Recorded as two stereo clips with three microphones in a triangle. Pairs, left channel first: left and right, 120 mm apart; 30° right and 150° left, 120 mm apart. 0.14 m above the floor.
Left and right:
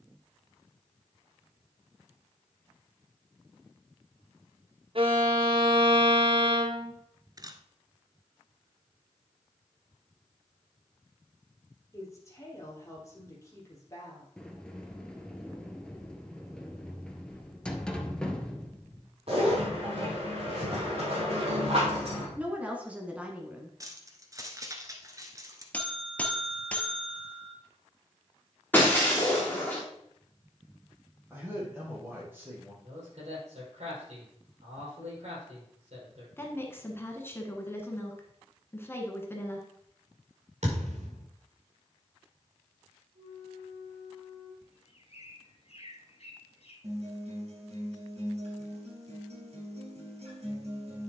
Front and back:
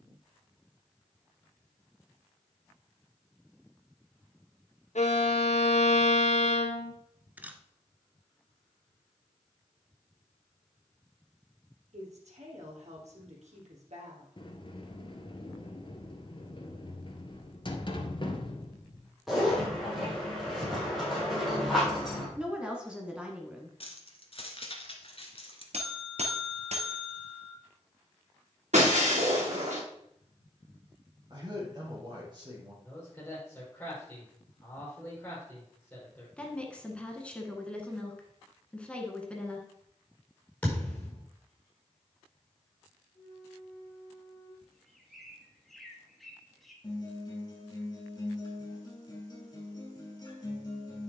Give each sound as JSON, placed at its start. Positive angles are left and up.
{"t": 5.0, "sound": "a violin", "azimuth_deg": -50, "distance_m": 1.3}
{"t": 7.4, "sound": "a camera shutter", "azimuth_deg": -135, "distance_m": 0.7}
{"t": 11.9, "sound": "a woman speaking", "azimuth_deg": 155, "distance_m": 3.5}
{"t": 14.4, "sound": "a sliding door", "azimuth_deg": 10, "distance_m": 1.2}
{"t": 19.3, "sound": "a zipper", "azimuth_deg": -120, "distance_m": 4.5}
{"t": 22.4, "sound": "a woman speaking", "azimuth_deg": -145, "distance_m": 1.4}
{"t": 23.8, "sound": "keys jangling", "azimuth_deg": -35, "distance_m": 1.3}
{"t": 25.7, "sound": "a buzzer", "azimuth_deg": 165, "distance_m": 1.4}
{"t": 28.7, "sound": "breaking glass", "azimuth_deg": 165, "distance_m": 3.5}
{"t": 31.3, "sound": "a man speaking", "azimuth_deg": -160, "distance_m": 4.5}
{"t": 32.8, "sound": "a man speaking", "azimuth_deg": -110, "distance_m": 5.5}
{"t": 36.4, "sound": "a woman speaking", "azimuth_deg": 40, "distance_m": 1.6}
{"t": 40.6, "sound": "a thud", "azimuth_deg": -110, "distance_m": 5.5}
{"t": 43.1, "sound": "a flute", "azimuth_deg": -90, "distance_m": 3.0}
{"t": 44.6, "sound": "a bird", "azimuth_deg": 60, "distance_m": 1.4}
{"t": 46.8, "sound": "a guitar", "azimuth_deg": -85, "distance_m": 3.5}